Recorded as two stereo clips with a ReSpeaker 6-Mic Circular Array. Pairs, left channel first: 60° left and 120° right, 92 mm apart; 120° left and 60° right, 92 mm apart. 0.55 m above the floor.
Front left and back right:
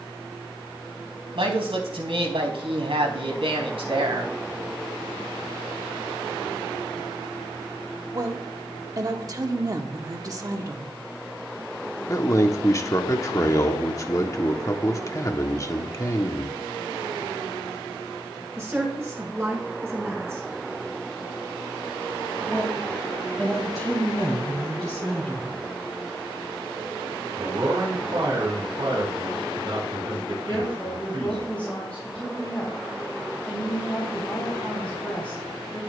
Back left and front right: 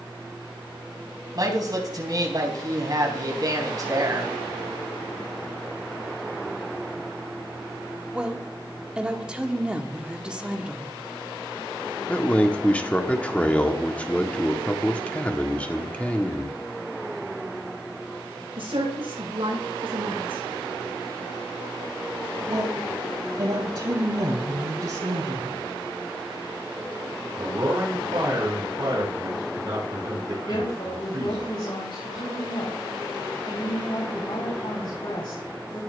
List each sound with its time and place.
1.4 s a woman speaking: 105° right, 4 m
8.1 s a woman speaking: 135° right, 1.4 m
12.1 s a man speaking: 55° left, 1.4 m
18.6 s a woman speaking: 55° right, 6 m
22.5 s a woman speaking: 30° right, 3 m
27.4 s a man speaking: 90° right, 5.5 m
30.5 s a woman speaking: 135° left, 4 m